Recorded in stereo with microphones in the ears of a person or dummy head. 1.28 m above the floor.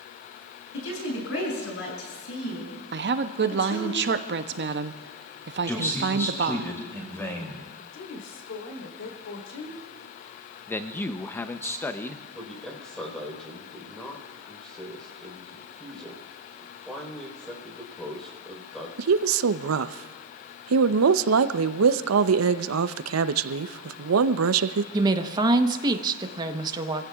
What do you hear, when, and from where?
0.7 s a woman speaking: 80° left, 6.5 m
2.9 s a woman speaking: 45° right (ahead or behind), 0.6 m
5.7 s a man speaking: 15° left (ahead or behind), 3 m
7.9 s a woman speaking: 80° left, 3.5 m
10.7 s a man speaking: 15° left (ahead or behind), 0.6 m
12.3 s a man speaking: centre (ahead or behind), 4 m
19.0 s a woman speaking: 75° right (ahead or behind), 0.7 m
24.9 s a woman speaking: 25° right (ahead or behind), 1.0 m